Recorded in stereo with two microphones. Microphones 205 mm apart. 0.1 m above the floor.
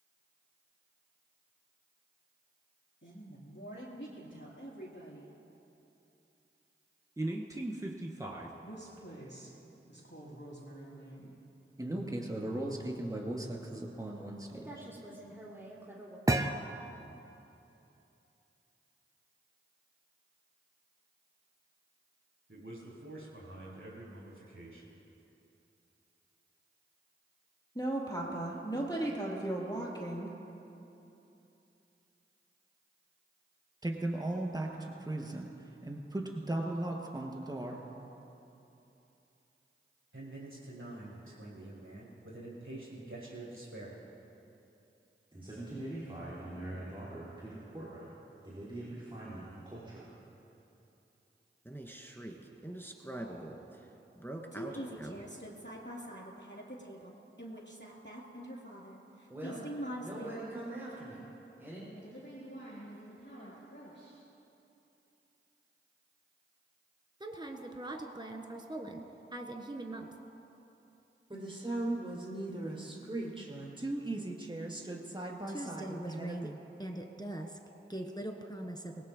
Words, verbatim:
Then in the morning we can tell everybody. In eighteen fifty-five, this place is called Rosemary Lane. In no case are the roles taken by both sexes upon one The stage. Duchess was in her way a clever woman. It was the force behind every mummification. No, Papa, nobody thought of your walking. Take them all back to prison and put double locks on the door. Ten minutes to nine, exclaimed the young man, with an impatient gesture of despair. In seventeen eighty-five, he married a daughter of Peter Portwright, a lady of refinement and culture. Then a shriek, indescribable, broke Two out of easy him. chairs stood side by side at the head of the table, in which sat Beth and her father. Well, feasting modestly nobody on- come after me. Any? Delivering the wine was in the power of Roche. Sometimes the parotid glands are swollen, as in human mumps. For the sound was neither a screech or a Two easy chairs stood side by side Tuesday at the was head of the rainy, and at dusk gave little promise of a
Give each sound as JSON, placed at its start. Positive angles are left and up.
{"t": 3.0, "sound": "a woman speaking", "side_deg": 60, "distance_m": 3.0}
{"t": 7.2, "sound": "a man speaking", "side_deg": -15, "distance_m": 1.4}
{"t": 8.6, "sound": "a woman speaking", "side_deg": 55, "distance_m": 6.0}
{"t": 11.8, "sound": "a man speaking", "side_deg": -15, "distance_m": 2.0}
{"t": 14.5, "sound": "a woman speaking", "side_deg": -10, "distance_m": 4.0}
{"t": 16.3, "sound": "a thud", "side_deg": -15, "distance_m": 0.8}
{"t": 22.5, "sound": "a man speaking", "side_deg": -75, "distance_m": 6.0}
{"t": 27.8, "sound": "a woman speaking", "side_deg": 20, "distance_m": 2.5}
{"t": 33.8, "sound": "a man speaking", "side_deg": -20, "distance_m": 1.8}
{"t": 40.1, "sound": "a man speaking", "side_deg": -70, "distance_m": 5.5}
{"t": 45.3, "sound": "a man speaking", "side_deg": -25, "distance_m": 4.0}
{"t": 51.6, "sound": "a man speaking", "side_deg": 10, "distance_m": 1.3}
{"t": 54.5, "sound": "a woman speaking", "side_deg": 55, "distance_m": 2.5}
{"t": 59.3, "sound": "a man speaking", "side_deg": -10, "distance_m": 4.5}
{"t": 61.9, "sound": "a woman speaking", "side_deg": 55, "distance_m": 3.5}
{"t": 67.2, "sound": "a woman speaking", "side_deg": -20, "distance_m": 1.1}
{"t": 71.3, "sound": "a woman speaking", "side_deg": -25, "distance_m": 4.0}
{"t": 73.8, "sound": "a woman speaking", "side_deg": -20, "distance_m": 2.0}
{"t": 75.5, "sound": "a woman speaking", "side_deg": 20, "distance_m": 1.1}